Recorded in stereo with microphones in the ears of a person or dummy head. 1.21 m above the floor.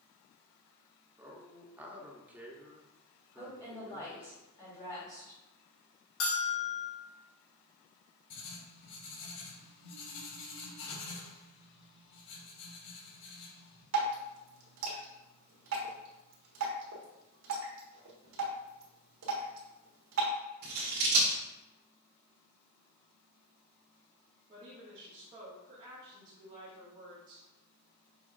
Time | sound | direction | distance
1.2 | a man speaking | 10° right (ahead or behind) | 0.6 m
3.4 | a woman speaking | 15° left (ahead or behind) | 2 m
6.2 | a bell | 60° left (ahead or behind) | 1.2 m
8.3 | writing | 65° left (ahead or behind) | 1.8 m
13.9 | dripping | 70° right (ahead or behind) | 1.3 m
20.6 | scissors | 55° right (ahead or behind) | 1.5 m
24.5 | a woman speaking | 25° right (ahead or behind) | 1.4 m